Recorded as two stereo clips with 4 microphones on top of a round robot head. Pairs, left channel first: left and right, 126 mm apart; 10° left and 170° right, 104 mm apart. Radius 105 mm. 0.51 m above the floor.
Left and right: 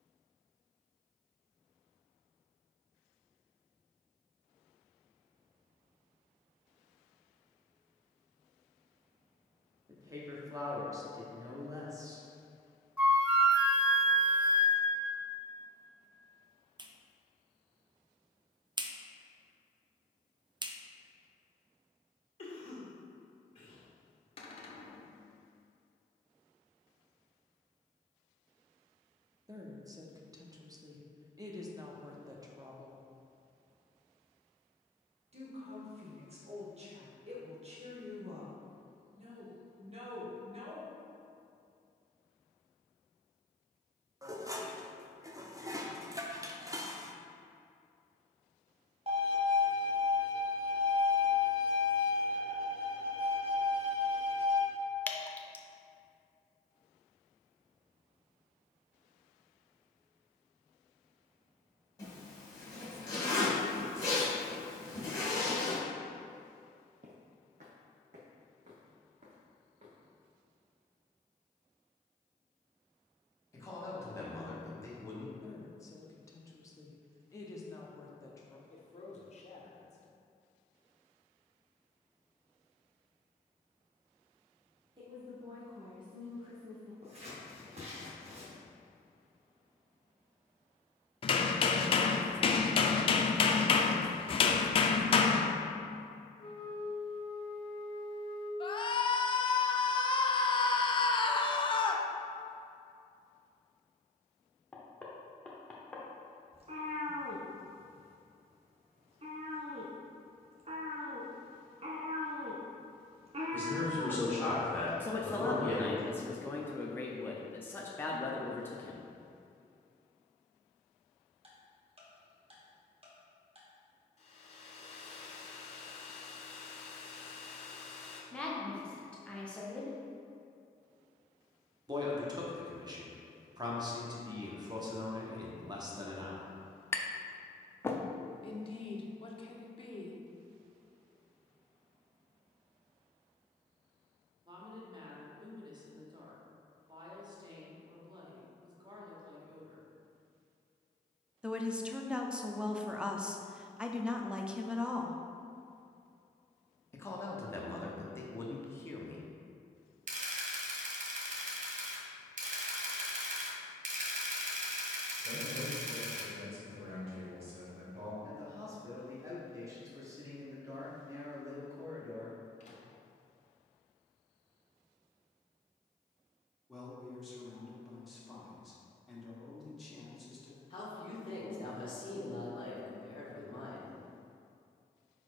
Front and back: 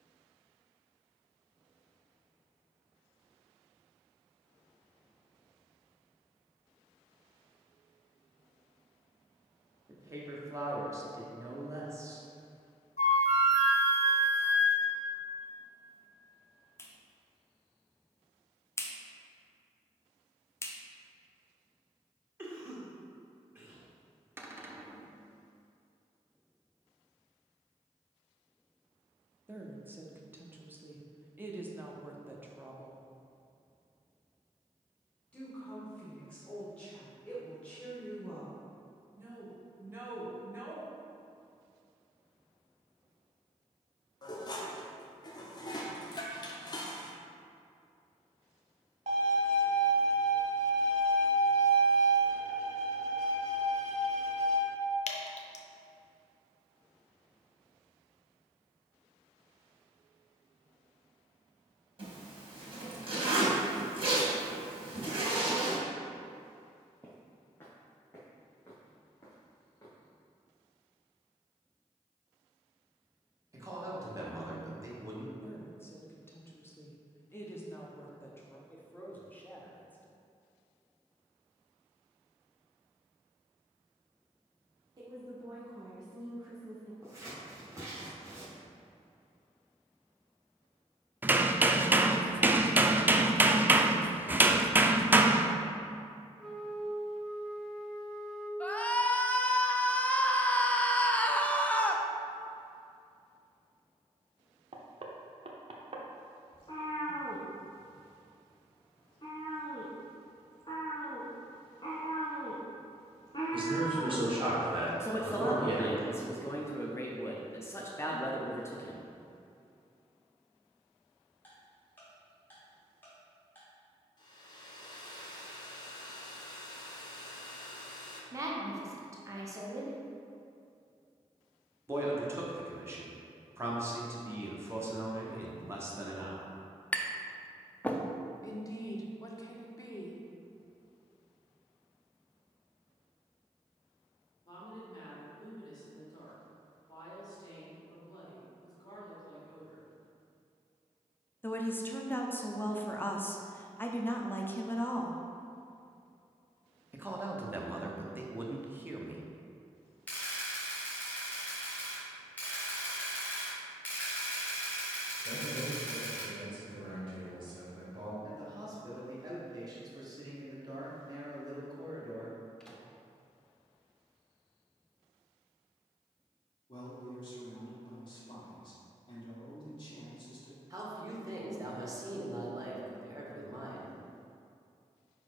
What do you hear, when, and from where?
9.9 s a woman speaking: 130° right, 1.1 m
13.0 s a flute: 10° right, 0.8 m
16.8 s a clap: 45° right, 0.6 m
22.4 s a cough: 125° left, 1.9 m
24.4 s a cupboard door: 125° left, 0.8 m
29.5 s a woman speaking: 115° right, 0.8 m
35.3 s a woman speaking: 70° right, 1.8 m
39.1 s a woman speaking: 105° right, 1.4 m
44.2 s dishes clattering: 30° right, 0.7 m
49.1 s a violin: 140° right, 0.9 m
55.1 s dripping: 15° left, 0.6 m
62.0 s a zipper: 155° left, 2 m
67.0 s footsteps: 70° right, 0.9 m; by 69.9 s 65° right, 2.5 m
73.5 s a man speaking: 145° left, 1.6 m
75.4 s a woman speaking: 55° left, 0.8 m
78.7 s a man speaking: 80° left, 1.5 m
85.0 s a woman speaking: 130° right, 1.1 m
87.0 s scissors: 110° right, 1.8 m
91.2 s hammering: 120° left, 0.5 m
96.4 s a flute: 95° left, 1.0 m
98.6 s a shout: 80° left, 0.7 m
104.7 s knocking: 170° left, 0.9 m
106.5 s a cat meowing: 55° right, 0.9 m
113.5 s a man speaking: 165° left, 2 m
115.0 s a man speaking: 35° left, 0.8 m
121.4 s ticking: 60° right, 1.6 m
124.2 s a hair dryer: 55° left, 1.0 m
128.3 s a woman speaking: 165° left, 1.2 m
131.9 s a man speaking: 120° right, 1.2 m
136.9 s tapping: 60° left, 0.7 m
138.4 s a woman speaking: 60° left, 1.1 m
144.4 s a woman speaking: 40° right, 1.6 m
151.4 s a woman speaking: 20° right, 0.6 m
156.9 s a man speaking: 140° left, 0.8 m
160.1 s a camera shutter: 65° right, 1.0 m
165.2 s a man speaking: 125° right, 2 m
168.2 s a man speaking: 140° right, 1.2 m
172.6 s a microwave: 95° left, 1.2 m
176.7 s a man speaking: straight ahead, 1.6 m
180.7 s a man speaking: 135° left, 1.5 m